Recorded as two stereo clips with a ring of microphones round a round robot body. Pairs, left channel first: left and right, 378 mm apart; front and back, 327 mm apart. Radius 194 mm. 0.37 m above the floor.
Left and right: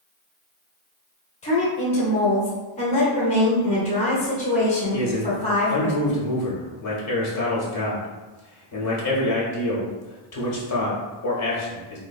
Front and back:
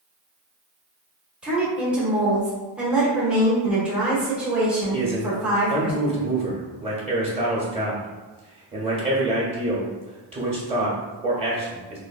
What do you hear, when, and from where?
1.4 s a woman speaking: 100° left, 0.8 m
4.9 s a man speaking: 115° left, 1.2 m